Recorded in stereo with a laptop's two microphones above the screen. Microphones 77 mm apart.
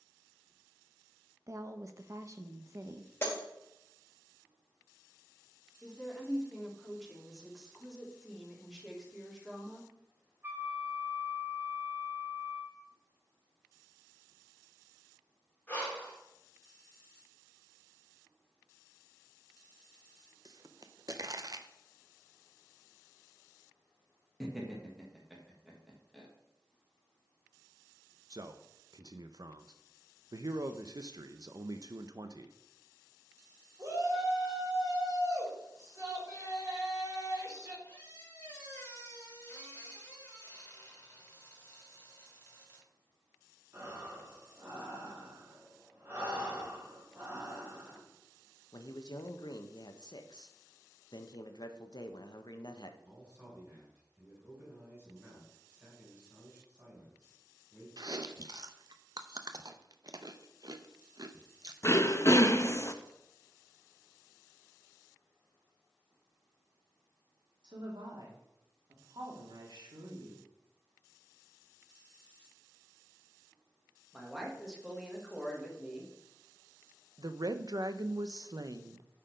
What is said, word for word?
Belle was the fashion in the city. Is there anything approaching this exquisite scene in Shakespeare's drama? So, continued Franz, the hero of this history is only two and twenty. When he was young and green, he had six. Then came a dreadful day when a hungry nuthead, all sobby-necked, and with open eyes and mouth, sat in astonished silence. So have I. Appalling, I assure you. My wife is fully in accord with me. The red dragon was slain.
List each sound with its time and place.
1.5 s a woman speaking: 40° right (ahead or behind), 0.6 m
3.2 s breaking glass: 30° left (ahead or behind), 2.5 m
5.8 s a woman speaking: 5° right (ahead or behind), 3 m
10.4 s a flute: 25° right (ahead or behind), 1.4 m
15.7 s breathing: 20° left (ahead or behind), 1.9 m
20.4 s a pop: 50° right (ahead or behind), 0.6 m
24.4 s laughter: centre (ahead or behind), 1.3 m
28.3 s a man speaking: 55° right (ahead or behind), 0.5 m
33.8 s a shout: 40° right (ahead or behind), 4 m
37.9 s a squeak: 30° left (ahead or behind), 2.5 m
43.7 s breathing: 25° right (ahead or behind), 2.5 m
48.7 s a man speaking: 60° left (ahead or behind), 0.8 m
53.0 s a man speaking: 15° right (ahead or behind), 5 m
58.0 s chewing: 55° right (ahead or behind), 0.6 m
61.8 s throat clearing: 40° left (ahead or behind), 0.8 m
67.6 s a woman speaking: 65° right (ahead or behind), 2.0 m
74.1 s a man speaking: 10° right (ahead or behind), 1.5 m
77.2 s a woman speaking: 55° right (ahead or behind), 0.6 m